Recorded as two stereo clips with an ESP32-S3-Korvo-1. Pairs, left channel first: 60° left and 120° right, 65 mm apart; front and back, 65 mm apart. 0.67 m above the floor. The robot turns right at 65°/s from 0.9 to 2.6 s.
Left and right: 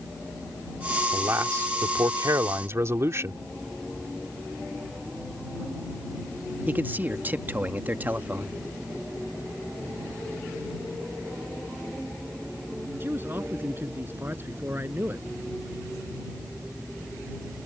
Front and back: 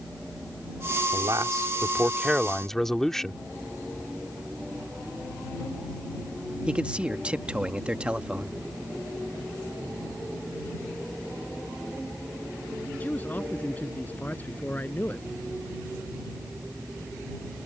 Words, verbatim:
Alas, for poor Caroline's resolution. He could see her tiptoeing at their telephone. She was off with each of these parts before I knew it.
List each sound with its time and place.
1.1 s a man speaking: straight behind; by 3.4 s 85° right
6.7 s a man speaking: 125° right
13.0 s a man speaking: 65° right